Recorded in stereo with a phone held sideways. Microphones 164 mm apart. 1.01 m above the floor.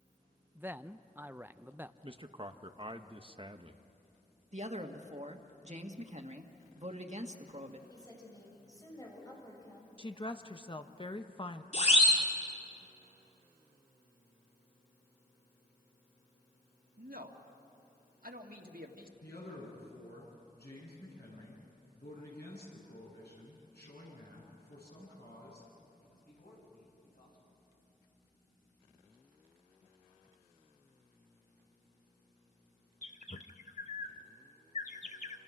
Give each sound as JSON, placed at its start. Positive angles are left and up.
{"t": 0.6, "sound": "a man speaking", "side_deg": -10, "distance_m": 0.6}
{"t": 2.0, "sound": "a man speaking", "side_deg": -35, "distance_m": 0.9}
{"t": 4.5, "sound": "a man speaking", "side_deg": -45, "distance_m": 1.5}
{"t": 7.9, "sound": "a woman speaking", "side_deg": 20, "distance_m": 6.0}
{"t": 10.0, "sound": "a woman speaking", "side_deg": 30, "distance_m": 1.1}
{"t": 11.7, "sound": "a siren", "side_deg": 40, "distance_m": 3.0}
{"t": 17.0, "sound": "a man speaking", "side_deg": -65, "distance_m": 1.9}
{"t": 19.2, "sound": "a man speaking", "side_deg": 90, "distance_m": 9.0}
{"t": 26.0, "sound": "a man speaking", "side_deg": 70, "distance_m": 8.0}
{"t": 33.0, "sound": "a bird", "side_deg": 50, "distance_m": 0.8}